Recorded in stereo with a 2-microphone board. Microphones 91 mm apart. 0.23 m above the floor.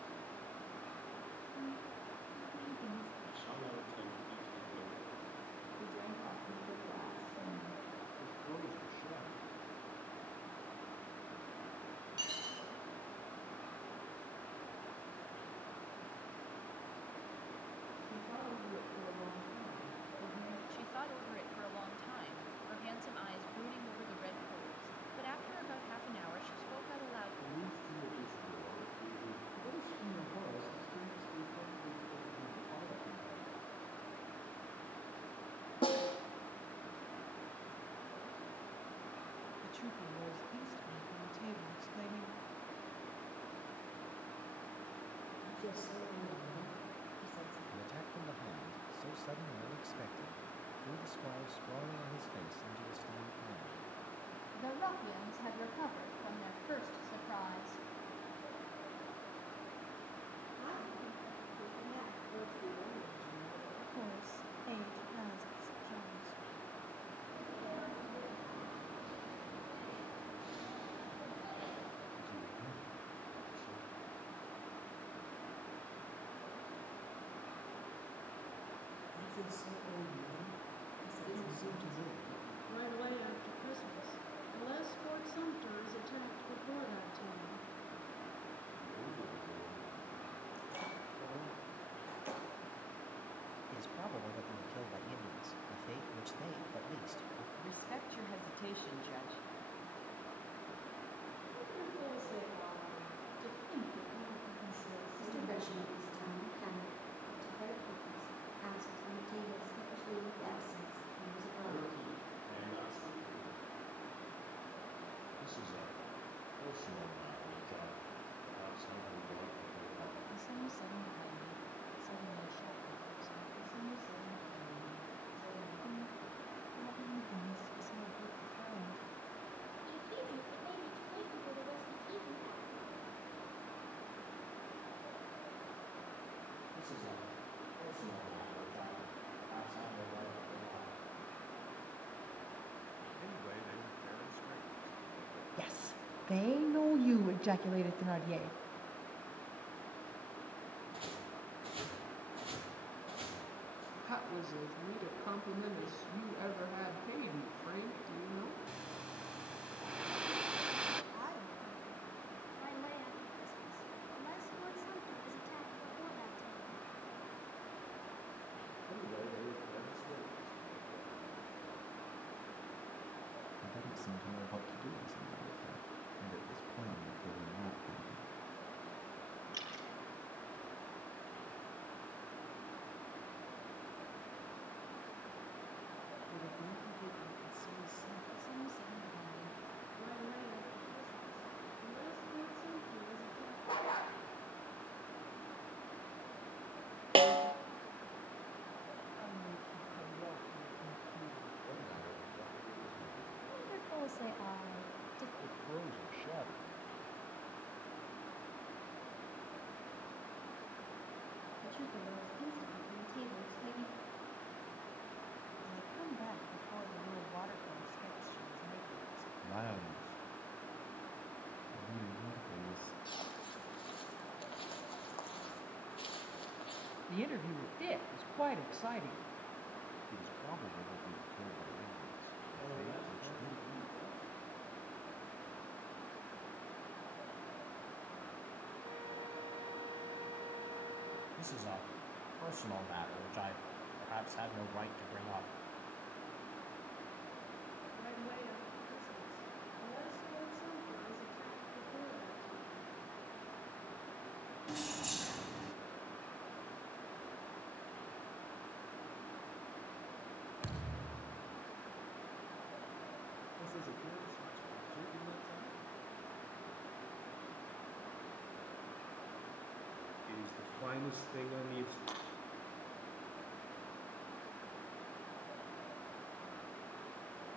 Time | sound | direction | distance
1.5 | a woman speaking | 20° left (ahead or behind) | 3.5 m
3.2 | a man speaking | 75° right (ahead or behind) | 7.5 m
5.8 | a woman speaking | 35° right (ahead or behind) | 6.5 m
8.2 | a man speaking | 45° left (ahead or behind) | 2.5 m
12.2 | dishes clattering | 50° right (ahead or behind) | 4 m
18.0 | a woman speaking | 50° right (ahead or behind) | 5.5 m
20.7 | a woman speaking | 10° left (ahead or behind) | 1.0 m
27.4 | a man speaking | 65° left (ahead or behind) | 3 m
29.6 | a man speaking | 35° left (ahead or behind) | 7.5 m
35.8 | a snare drum | 75° left (ahead or behind) | 5 m
39.6 | a woman speaking | centre (ahead or behind) | 1.7 m
45.4 | a woman speaking | 80° left | 7.5 m
47.7 | a man speaking | 10° right (ahead or behind) | 0.9 m
54.5 | a woman speaking | 40° left (ahead or behind) | 1.4 m
60.6 | a woman speaking | 60° right (ahead or behind) | 5 m
62.3 | a woman speaking | 50° left (ahead or behind) | 7 m
63.8 | a woman speaking | 30° right (ahead or behind) | 1.5 m
67.2 | a sneeze | 65° right (ahead or behind) | 4.5 m
72.2 | a man speaking | 75° right (ahead or behind) | 3.5 m
79.1 | a woman speaking | 30° left (ahead or behind) | 6 m
81.2 | a man speaking | 65° left (ahead or behind) | 3 m
82.7 | a woman speaking | 60° left (ahead or behind) | 3 m
88.8 | a man speaking | 45° right (ahead or behind) | 6 m
90.5 | a microwave | 20° right (ahead or behind) | 5.5 m
93.7 | a man speaking | 5° right (ahead or behind) | 1.6 m
97.5 | a woman speaking | 20° left (ahead or behind) | 1.7 m
101.5 | a woman speaking | 85° right | 9.5 m
105.2 | a woman speaking | 10° right (ahead or behind) | 9.5 m
111.6 | a man speaking | 50° right (ahead or behind) | 8 m
115.4 | a man speaking | 60° right (ahead or behind) | 4 m
120.3 | a woman speaking | 45° left (ahead or behind) | 2 m
123.6 | a woman speaking | 80° right | 8.5 m
125.8 | a woman speaking | 30° left (ahead or behind) | 1.7 m
129.8 | a woman speaking | 50° right (ahead or behind) | 6 m
136.8 | a man speaking | 50° right (ahead or behind) | 9 m
143.2 | a man speaking | 25° right (ahead or behind) | 1.1 m
145.6 | a woman speaking | 15° right (ahead or behind) | 1.3 m
150.9 | footsteps | 75° right (ahead or behind) | 6 m
154.0 | a woman speaking | 40° right (ahead or behind) | 2.5 m
158.7 | breathing | 10° right (ahead or behind) | 0.8 m
161.1 | a woman speaking | 35° right (ahead or behind) | 1.6 m
162.6 | a woman speaking | 25° left (ahead or behind) | 2 m
168.9 | a man speaking | 30° left (ahead or behind) | 7.5 m
173.6 | a man speaking | 5° left (ahead or behind) | 1.6 m
179.5 | dripping | 45° right (ahead or behind) | 4.5 m
186.3 | a woman speaking | 55° left (ahead or behind) | 3.5 m
188.3 | a woman speaking | 50° left (ahead or behind) | 2.5 m
190.0 | a woman speaking | 30° right (ahead or behind) | 3 m
193.7 | a dog barking | 70° left (ahead or behind) | 3.5 m
197.2 | a snare drum | 85° right | 0.9 m
199.2 | a woman speaking | centre (ahead or behind) | 1.4 m
201.6 | a man speaking | 45° left (ahead or behind) | 8 m
203.5 | a woman speaking | 30° left (ahead or behind) | 1.1 m
205.4 | a man speaking | 10° right (ahead or behind) | 1.0 m
211.6 | a woman speaking | 15° left (ahead or behind) | 4 m
215.6 | a woman speaking | 30° left (ahead or behind) | 1.7 m
219.4 | a man speaking | 15° left (ahead or behind) | 1.1 m
223.1 | footsteps | 60° left (ahead or behind) | 4.5 m
227.1 | a woman speaking | 15° right (ahead or behind) | 1.0 m
230.1 | a man speaking | 25° left (ahead or behind) | 1.2 m
232.6 | a man speaking | 5° right (ahead or behind) | 5.5 m
238.8 | a flute | 70° right (ahead or behind) | 1.4 m
241.4 | a man speaking | 30° right (ahead or behind) | 1.8 m
247.9 | a woman speaking | 25° left (ahead or behind) | 5 m
254.7 | keys jangling | centre (ahead or behind) | 0.8 m
260.6 | a thud | 25° right (ahead or behind) | 5 m
263.6 | a man speaking | 25° left (ahead or behind) | 3 m
270.2 | a man speaking | 20° right (ahead or behind) | 3 m
272.1 | a clap | 15° left (ahead or behind) | 8 m